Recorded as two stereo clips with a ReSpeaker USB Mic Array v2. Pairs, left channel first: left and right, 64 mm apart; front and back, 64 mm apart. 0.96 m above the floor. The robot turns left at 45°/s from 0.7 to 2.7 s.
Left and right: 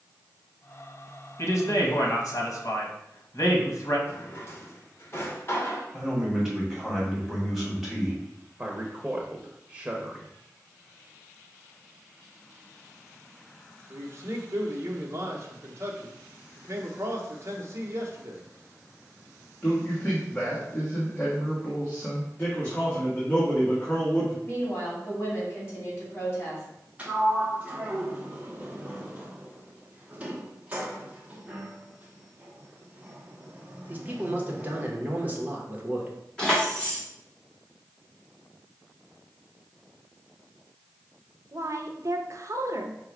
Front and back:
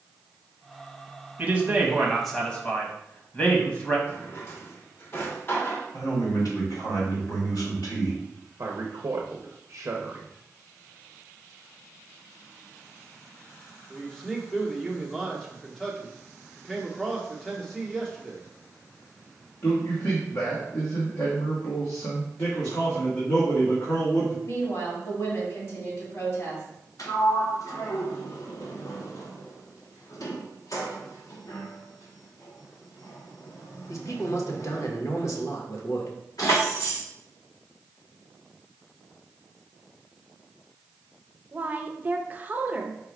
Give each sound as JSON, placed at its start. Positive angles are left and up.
{"t": 1.4, "sound": "a man speaking", "azimuth_deg": 120, "distance_m": 1.3}
{"t": 4.1, "sound": "a drawer", "azimuth_deg": 45, "distance_m": 0.9}
{"t": 5.9, "sound": "a man speaking", "azimuth_deg": -5, "distance_m": 2.0}
{"t": 8.6, "sound": "a man speaking", "azimuth_deg": -160, "distance_m": 0.7}
{"t": 13.9, "sound": "a man speaking", "azimuth_deg": -80, "distance_m": 1.0}
{"t": 19.6, "sound": "a man speaking", "azimuth_deg": 20, "distance_m": 1.2}
{"t": 22.4, "sound": "a man speaking", "azimuth_deg": 20, "distance_m": 1.5}
{"t": 24.4, "sound": "a woman speaking", "azimuth_deg": 35, "distance_m": 2.5}
{"t": 27.0, "sound": "a sliding door", "azimuth_deg": -25, "distance_m": 0.9}
{"t": 33.9, "sound": "a man speaking", "azimuth_deg": -30, "distance_m": 1.1}
{"t": 36.4, "sound": "keys jangling", "azimuth_deg": 15, "distance_m": 1.8}
{"t": 41.5, "sound": "a woman speaking", "azimuth_deg": -120, "distance_m": 0.7}